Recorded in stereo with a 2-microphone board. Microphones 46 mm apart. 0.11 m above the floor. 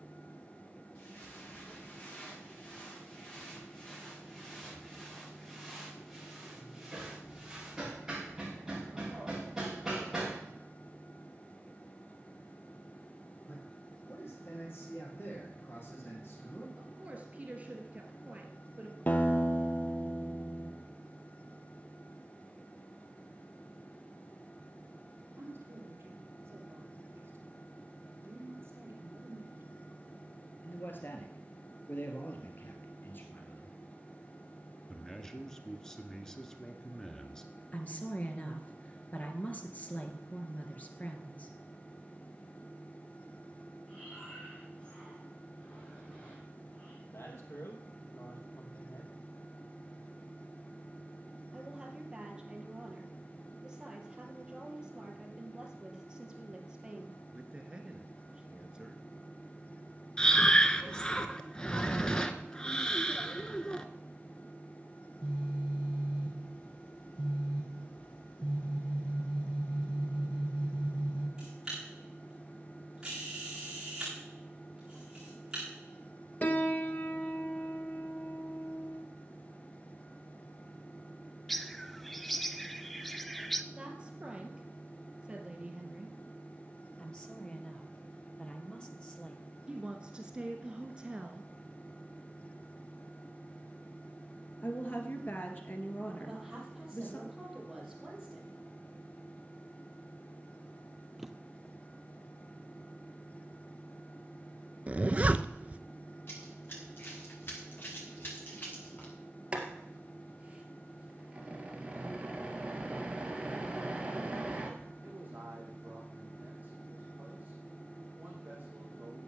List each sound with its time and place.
0.9 s footsteps: 35° left (ahead or behind), 6.5 m; by 7.9 s 10° right (ahead or behind), 7 m
6.9 s hammering: 10° right (ahead or behind), 7.5 m
13.5 s a man speaking: 55° left (ahead or behind), 5.5 m
16.8 s a woman speaking: 30° right (ahead or behind), 2 m
19.1 s a guitar: 40° left (ahead or behind), 1.3 m
25.4 s a woman speaking: 55° right (ahead or behind), 3.5 m
30.6 s a man speaking: 50° left (ahead or behind), 1.7 m
34.9 s a man speaking: 15° left (ahead or behind), 1.3 m
37.7 s a woman speaking: 35° left (ahead or behind), 1.8 m
43.9 s breathing: 25° left (ahead or behind), 4 m
47.0 s a man speaking: 65° left (ahead or behind), 3 m
51.5 s a woman speaking: 15° right (ahead or behind), 2.5 m
57.3 s a man speaking: 20° right (ahead or behind), 1.3 m
60.2 s breathing: 20° left (ahead or behind), 0.8 m
65.2 s a phone buzzing: 25° left (ahead or behind), 3 m
71.4 s a camera shutter: 15° right (ahead or behind), 8 m
76.4 s a piano: 35° left (ahead or behind), 1.1 m
81.5 s a bird: 5° left (ahead or behind), 0.6 m
83.7 s a woman speaking: 20° right (ahead or behind), 2 m
87.0 s a woman speaking: 20° left (ahead or behind), 1.8 m
89.7 s a woman speaking: 20° right (ahead or behind), 1.3 m
94.6 s a woman speaking: 45° left (ahead or behind), 1.9 m
96.2 s a woman speaking: 5° right (ahead or behind), 4 m
101.2 s a drawer: 5° right (ahead or behind), 0.7 m
104.9 s a zipper: 30° right (ahead or behind), 0.5 m
106.3 s running footsteps: 55° left (ahead or behind), 6 m; by 109.1 s 40° left (ahead or behind), 6 m
109.5 s boiling: 25° right (ahead or behind), 2 m
115.0 s a man speaking: 35° right (ahead or behind), 6 m